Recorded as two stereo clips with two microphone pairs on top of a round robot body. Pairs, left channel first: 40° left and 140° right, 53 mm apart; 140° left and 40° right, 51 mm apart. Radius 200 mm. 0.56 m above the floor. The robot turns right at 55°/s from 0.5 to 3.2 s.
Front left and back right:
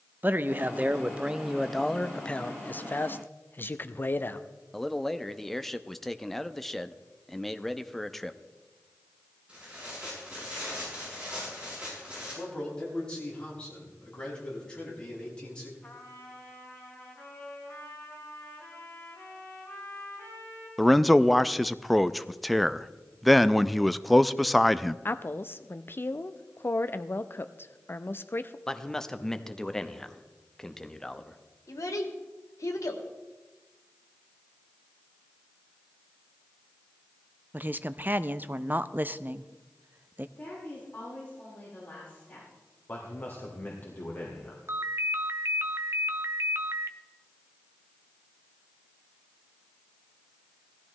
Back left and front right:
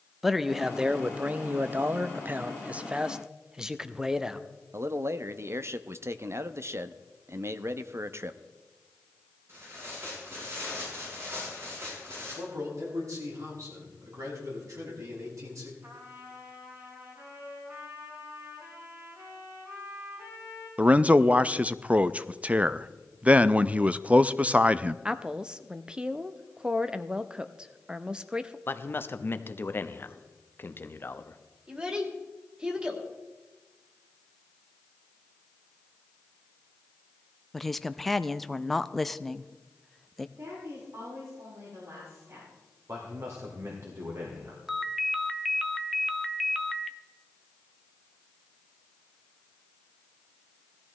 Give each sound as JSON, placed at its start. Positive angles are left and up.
{"t": 0.2, "sound": "a man speaking", "azimuth_deg": -115, "distance_m": 0.8}
{"t": 4.7, "sound": "a man speaking", "azimuth_deg": -45, "distance_m": 0.8}
{"t": 9.5, "sound": "tearing paper", "azimuth_deg": -75, "distance_m": 8.0}
{"t": 12.4, "sound": "a man speaking", "azimuth_deg": -35, "distance_m": 6.0}
{"t": 15.8, "sound": "a trumpet", "azimuth_deg": -15, "distance_m": 5.5}
{"t": 20.8, "sound": "a man speaking", "azimuth_deg": -50, "distance_m": 0.6}
{"t": 25.1, "sound": "a woman speaking", "azimuth_deg": 25, "distance_m": 0.8}
{"t": 28.7, "sound": "a man speaking", "azimuth_deg": 115, "distance_m": 1.0}
{"t": 31.7, "sound": "a child speaking", "azimuth_deg": 35, "distance_m": 2.0}
{"t": 37.5, "sound": "a woman speaking", "azimuth_deg": -125, "distance_m": 0.7}
{"t": 40.4, "sound": "a woman speaking", "azimuth_deg": -25, "distance_m": 6.0}
{"t": 42.9, "sound": "a man speaking", "azimuth_deg": -15, "distance_m": 2.5}
{"t": 44.7, "sound": "a ringtone", "azimuth_deg": -115, "distance_m": 0.9}